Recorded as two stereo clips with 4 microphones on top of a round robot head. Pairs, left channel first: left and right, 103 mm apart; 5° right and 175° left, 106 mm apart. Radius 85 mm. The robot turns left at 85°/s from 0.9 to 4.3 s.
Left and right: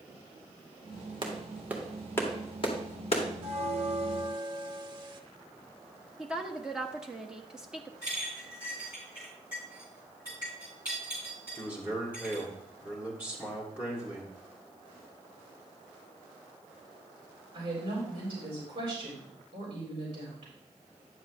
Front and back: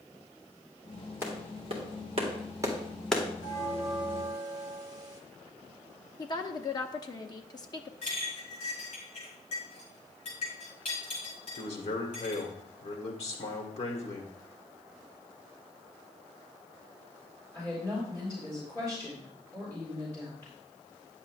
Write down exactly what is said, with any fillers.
He thought it a good opportunity to speak about it. She was very pale. Her lips smiled bravely. I had not meant it as a question or even a doubt.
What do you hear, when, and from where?
1.2 s a clap: 120° right, 1.8 m; by 3.2 s 70° left, 1.8 m
3.4 s a bell: 55° right, 0.9 m; by 5.2 s 130° right, 0.9 m
6.2 s a woman speaking: 10° right, 0.8 m
8.0 s a clink: 10° right, 5 m
11.6 s a man speaking: 15° right, 2.5 m
17.5 s a woman speaking: 75° right, 3.5 m